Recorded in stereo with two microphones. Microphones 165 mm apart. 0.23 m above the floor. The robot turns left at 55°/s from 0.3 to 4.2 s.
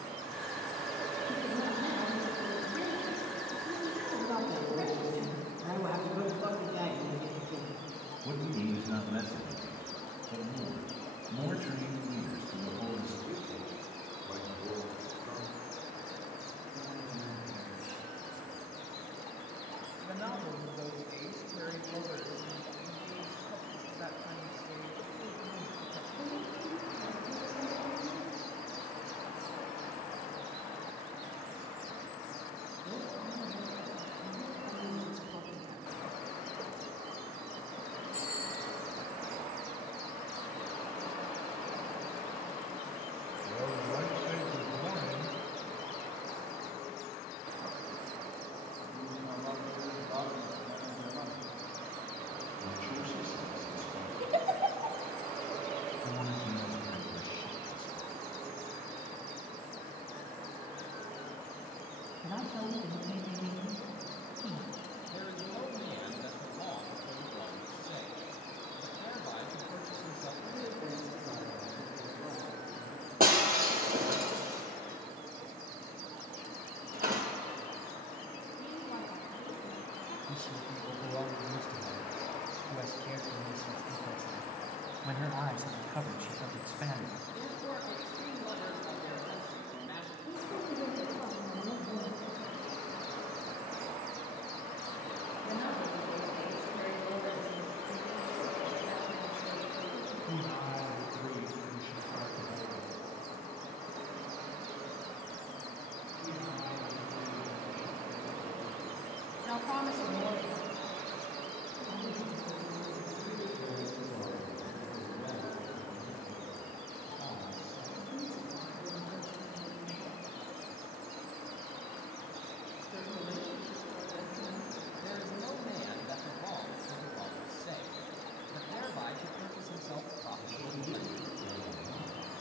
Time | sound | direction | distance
1.3 | a woman speaking | 15° right | 4 m
4.3 | a man speaking | 15° right (ahead or behind) | 2.5 m
8.2 | a man speaking | 15° right (ahead or behind) | 1.4 m
13.2 | a man speaking | 20° right (ahead or behind) | 3.5 m
16.7 | a man speaking | 55° right (ahead or behind) | 2 m
20.0 | a woman speaking | 20° right (ahead or behind) | 1.0 m
26.1 | a woman speaking | 15° right (ahead or behind) | 4.5 m
32.8 | a man speaking | 5° right (ahead or behind) | 3 m
34.6 | a woman speaking | 35° right (ahead or behind) | 2.0 m
38.1 | a bicycle bell | 50° right (ahead or behind) | 3.5 m
43.5 | a man speaking | 15° right (ahead or behind) | 1.1 m
48.9 | a man speaking | 30° right (ahead or behind) | 1.9 m
52.6 | a man speaking | 55° right (ahead or behind) | 4 m
54.2 | a giggle | 40° right (ahead or behind) | 0.7 m
56.0 | a man speaking | 30° left (ahead or behind) | 1.3 m
62.2 | a woman speaking | 10° right (ahead or behind) | 1.3 m
65.1 | a man speaking | 30° left (ahead or behind) | 1.3 m
70.4 | a man speaking | 25° right (ahead or behind) | 3.5 m
73.2 | breaking glass | 60° right (ahead or behind) | 1.8 m
78.6 | a woman speaking | 50° left (ahead or behind) | 1.9 m
80.3 | a man speaking | 10° left (ahead or behind) | 1.1 m
85.0 | a man speaking | 10° right (ahead or behind) | 1.2 m
87.3 | a man speaking | 20° left (ahead or behind) | 3.5 m
90.3 | a woman speaking | 20° left (ahead or behind) | 3 m
95.4 | a woman speaking | 70° left (ahead or behind) | 3 m
100.3 | a man speaking | 30° left (ahead or behind) | 1.5 m
106.2 | a man speaking | 70° right (ahead or behind) | 3.5 m
109.5 | a woman speaking | 5° left (ahead or behind) | 1.2 m
111.8 | a woman speaking | 60° right (ahead or behind) | 5.5 m
113.2 | a man speaking | 40° left (ahead or behind) | 4 m
118.0 | a woman speaking | 5° left (ahead or behind) | 4 m
122.9 | a woman speaking | 10° left (ahead or behind) | 3.5 m
125.0 | a man speaking | 25° left (ahead or behind) | 1.3 m
130.4 | a man speaking | 55° left (ahead or behind) | 5 m